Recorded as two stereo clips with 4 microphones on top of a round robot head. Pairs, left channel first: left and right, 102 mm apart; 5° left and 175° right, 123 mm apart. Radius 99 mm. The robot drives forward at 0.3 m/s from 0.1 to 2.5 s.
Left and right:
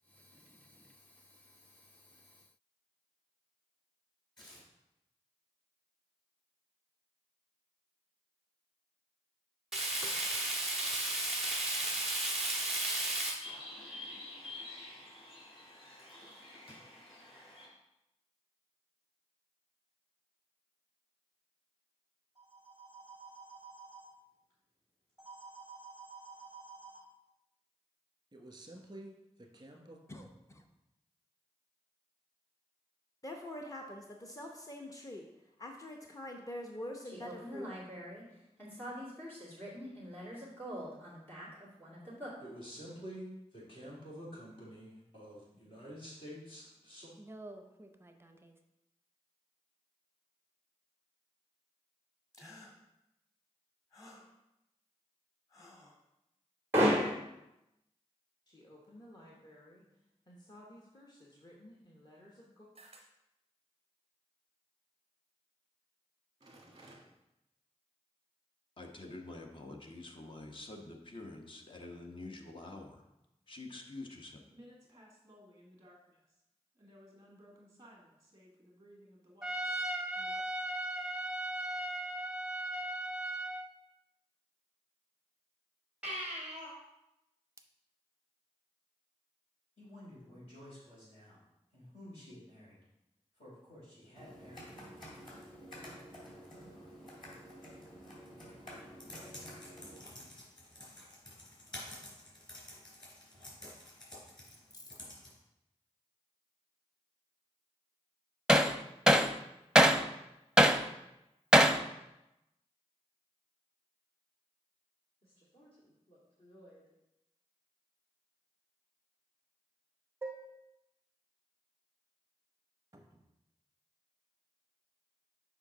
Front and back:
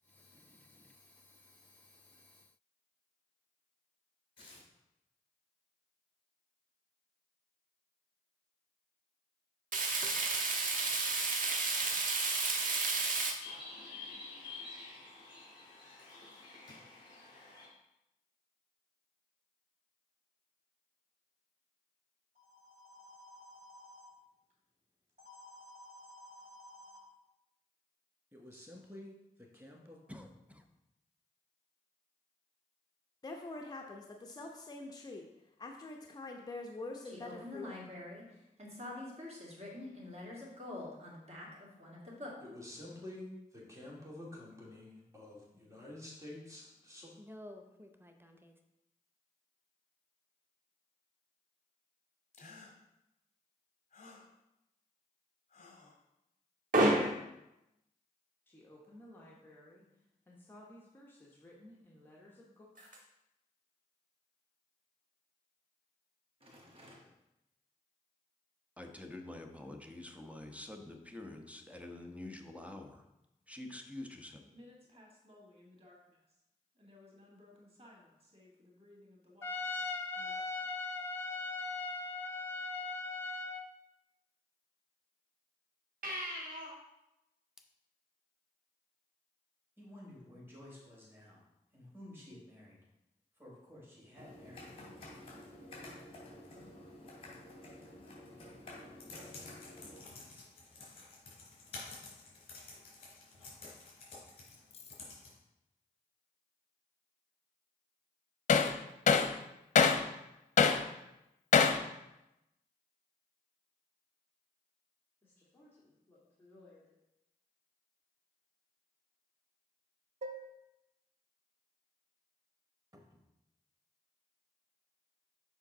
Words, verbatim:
It was simply the camp of... Therefore it happens that the self-same tree, after its kind, bears worse and better fruit. She opened the library and saw these verses written in letters of gold on the back of one of the books. It was simply the camp of a company of United States... So no, replied Dantes. She opened the library and saw these verses written in letters of gold. I tendered my apologies for my sudden appearance at an unusual hour. She excused herself. Minutes passed slowly in the darkness, and there was an unbroken silence save for the breathing of the watchers. He wondered where Joyce was now, and whom she had married, for of course she had married. Mister Thornton looked annoyed.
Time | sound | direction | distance
4.4 | tearing paper | 50° left | 3 m
9.7 | frying | 175° right | 0.9 m
13.4 | a bird | 60° left | 3.5 m
16.7 | a drawer | 65° left | 2.5 m
22.4 | a phone ringing | 160° left | 3 m
28.3 | a man speaking | 120° right | 1.3 m
30.1 | a cough | 115° left | 0.7 m
33.2 | a woman speaking | 50° left | 0.7 m
37.0 | a woman speaking | 160° left | 2.5 m
42.4 | a man speaking | 120° left | 2.5 m
47.2 | a woman speaking | 125° right | 0.7 m
52.3 | a gasp | 35° left | 1.5 m
56.7 | hammering | 165° right | 1.0 m
58.5 | a woman speaking | 70° left | 1.3 m
62.8 | a camera shutter | 140° right | 0.7 m
66.4 | a rattle | 135° right | 1.3 m
68.8 | a man speaking | 110° left | 1.0 m
74.5 | a woman speaking | 145° right | 2.0 m
79.4 | a trumpet | 10° right | 0.9 m
86.0 | a baby crying | 175° right | 2 m
87.6 | a splash | 90° right | 0.7 m
89.8 | a man speaking | 115° left | 4 m
94.2 | typing on a keyboard | 50° left | 3 m
99.0 | typing on a keyboard | 45° left | 3.5 m
104.5 | keys jangling | 40° left | 0.9 m
108.5 | hammering | 5° right | 0.5 m
115.2 | a woman speaking | 80° left | 2 m
120.2 | dishes clattering | 160° right | 0.7 m
122.9 | a cupboard door | 130° right | 0.9 m